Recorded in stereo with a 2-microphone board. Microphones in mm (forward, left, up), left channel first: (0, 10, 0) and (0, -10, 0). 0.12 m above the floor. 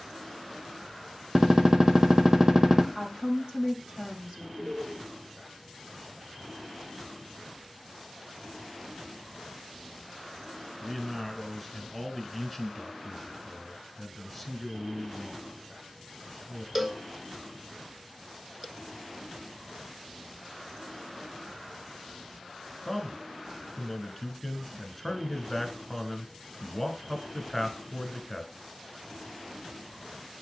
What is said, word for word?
I'll come to make terms with you. Leonardo's and all the ancient doctors before had been singularly wrong. Oh. Come, commanded Tidkins, and turning his back upon them, he walked up the path toward the cabin.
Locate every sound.
1.4 s a gunshot: 25° right (ahead or behind), 0.7 m
3.0 s a woman speaking: 45° right (ahead or behind), 4.5 m
4.6 s laughter: 60° right (ahead or behind), 4 m
10.8 s a man speaking: centre (ahead or behind), 1.3 m
16.8 s a cowbell: 10° right (ahead or behind), 0.6 m
22.9 s a man speaking: 5° left (ahead or behind), 1.1 m